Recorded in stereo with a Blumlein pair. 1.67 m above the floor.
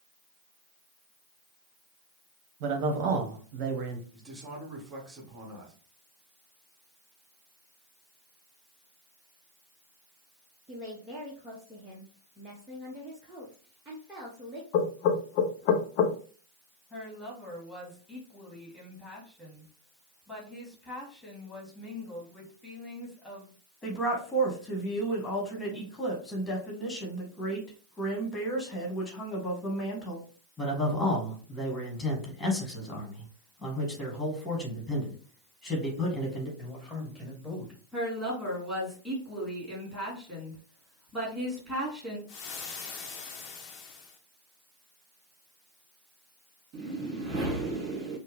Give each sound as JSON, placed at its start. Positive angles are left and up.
{"t": 2.6, "sound": "a man speaking", "azimuth_deg": -45, "distance_m": 1.3}
{"t": 4.1, "sound": "a man speaking", "azimuth_deg": -15, "distance_m": 2.0}
{"t": 10.7, "sound": "a woman speaking", "azimuth_deg": -5, "distance_m": 1.4}
{"t": 14.7, "sound": "knocking", "azimuth_deg": 45, "distance_m": 0.7}
{"t": 16.9, "sound": "a woman speaking", "azimuth_deg": 15, "distance_m": 2.0}
{"t": 23.8, "sound": "a woman speaking", "azimuth_deg": 20, "distance_m": 1.9}
{"t": 30.6, "sound": "a man speaking", "azimuth_deg": 10, "distance_m": 2.0}
{"t": 36.6, "sound": "a man speaking", "azimuth_deg": 5, "distance_m": 2.5}
{"t": 37.9, "sound": "a woman speaking", "azimuth_deg": 0, "distance_m": 3.5}
{"t": 42.3, "sound": "frying", "azimuth_deg": 35, "distance_m": 1.1}
{"t": 46.7, "sound": "a whoosh", "azimuth_deg": -30, "distance_m": 2.5}